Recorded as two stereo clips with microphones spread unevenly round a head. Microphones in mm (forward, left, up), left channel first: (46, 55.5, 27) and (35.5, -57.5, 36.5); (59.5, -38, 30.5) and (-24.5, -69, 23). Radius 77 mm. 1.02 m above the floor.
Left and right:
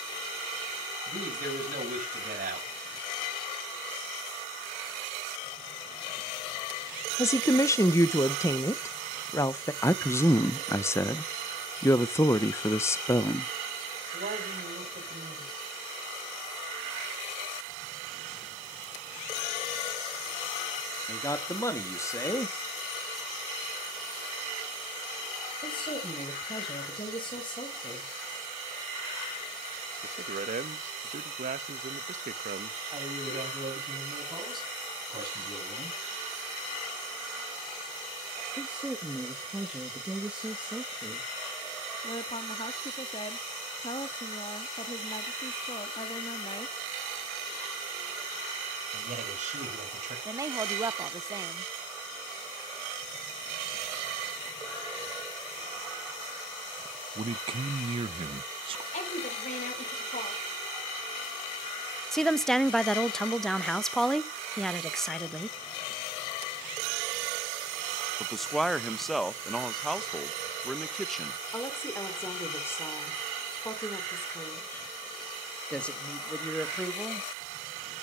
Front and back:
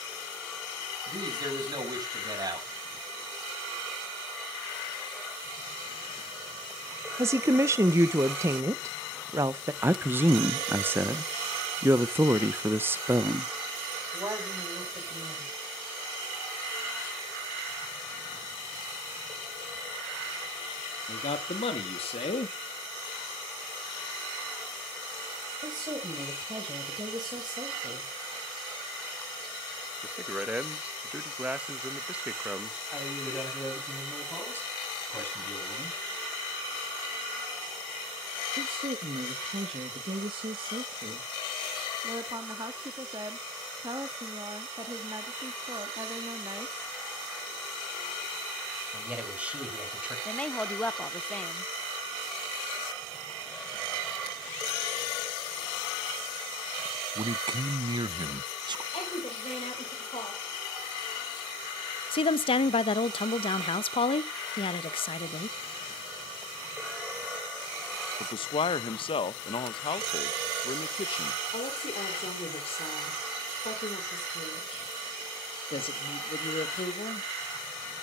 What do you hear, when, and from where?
1.1 s a man speaking: 120° right, 8 m
7.2 s a woman speaking: 145° left, 0.7 m
9.8 s a man speaking: 140° left, 0.6 m
14.1 s a woman speaking: 105° right, 5.5 m
21.1 s a man speaking: 20° left, 1.8 m
25.6 s a woman speaking: 140° left, 4 m
30.0 s a man speaking: 85° right, 1.0 m
32.9 s a man speaking: 45° right, 7.5 m
38.6 s a woman speaking: straight behind, 1.7 m
42.0 s a woman speaking: 140° left, 1.9 m
48.9 s a man speaking: 85° right, 5.5 m
50.2 s a woman speaking: 50° right, 0.8 m
57.1 s a man speaking: 140° right, 0.7 m
58.9 s a woman speaking: 70° left, 4.5 m
62.1 s a woman speaking: straight ahead, 0.7 m
68.2 s a man speaking: 5° right, 0.7 m
71.5 s a woman speaking: 15° left, 3.5 m
75.7 s a man speaking: 5° left, 1.9 m